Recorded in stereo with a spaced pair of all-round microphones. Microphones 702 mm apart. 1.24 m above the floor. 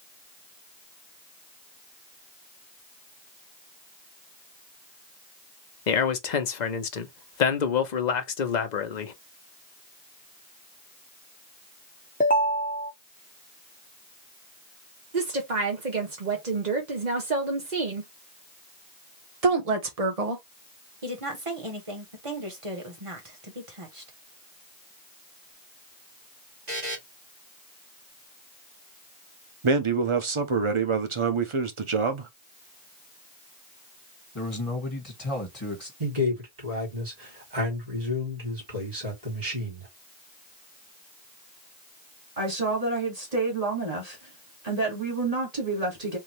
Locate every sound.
5.9 s a man speaking: 80° left, 0.8 m
12.2 s a ringtone: 15° left (ahead or behind), 0.8 m
15.1 s a woman speaking: 80° right, 1.2 m
19.4 s a woman speaking: 60° right (ahead or behind), 1.0 m
21.0 s a woman speaking: 45° right (ahead or behind), 1.6 m
26.7 s a buzzer: 80° right, 1.9 m
29.6 s a man speaking: 45° right (ahead or behind), 0.8 m
34.4 s a man speaking: 30° left (ahead or behind), 1.7 m
36.0 s a man speaking: 60° right (ahead or behind), 2.5 m
42.4 s a woman speaking: 65° right (ahead or behind), 2 m